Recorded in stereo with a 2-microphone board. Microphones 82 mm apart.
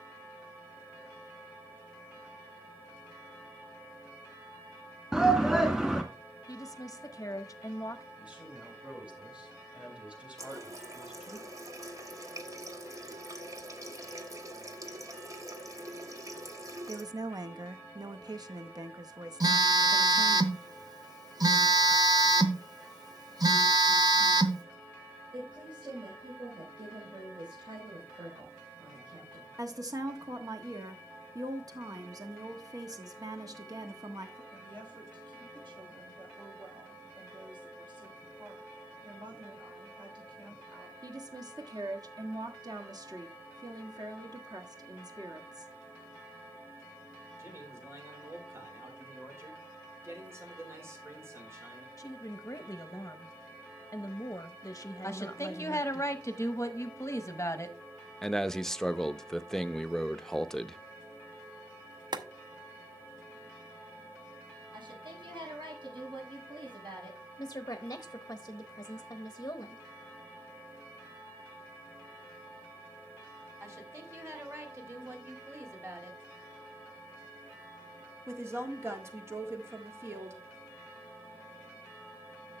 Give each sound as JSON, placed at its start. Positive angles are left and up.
{"t": 5.1, "sound": "a shout", "side_deg": -5, "distance_m": 1.3}
{"t": 6.5, "sound": "a woman speaking", "side_deg": 45, "distance_m": 0.8}
{"t": 8.2, "sound": "a woman speaking", "side_deg": -15, "distance_m": 3.5}
{"t": 10.4, "sound": "a running tap", "side_deg": -45, "distance_m": 1.1}
{"t": 16.9, "sound": "a woman speaking", "side_deg": -55, "distance_m": 0.7}
{"t": 19.4, "sound": "a phone buzzing", "side_deg": -55, "distance_m": 0.9}
{"t": 25.3, "sound": "a woman speaking", "side_deg": -80, "distance_m": 3.5}
{"t": 29.6, "sound": "a woman speaking", "side_deg": -50, "distance_m": 1.2}
{"t": 34.5, "sound": "a woman speaking", "side_deg": -80, "distance_m": 5.5}
{"t": 41.0, "sound": "a woman speaking", "side_deg": -55, "distance_m": 1.6}
{"t": 47.4, "sound": "a man speaking", "side_deg": -35, "distance_m": 3.5}
{"t": 52.0, "sound": "a woman speaking", "side_deg": 40, "distance_m": 0.6}
{"t": 55.0, "sound": "a woman speaking", "side_deg": 35, "distance_m": 1.1}
{"t": 58.2, "sound": "a man speaking", "side_deg": 5, "distance_m": 0.5}
{"t": 62.1, "sound": "boiling", "side_deg": -65, "distance_m": 0.7}
{"t": 64.7, "sound": "a woman speaking", "side_deg": -80, "distance_m": 5.0}
{"t": 67.4, "sound": "a woman speaking", "side_deg": 40, "distance_m": 0.8}
{"t": 73.6, "sound": "a woman speaking", "side_deg": -35, "distance_m": 2.0}
{"t": 78.3, "sound": "a woman speaking", "side_deg": -35, "distance_m": 1.6}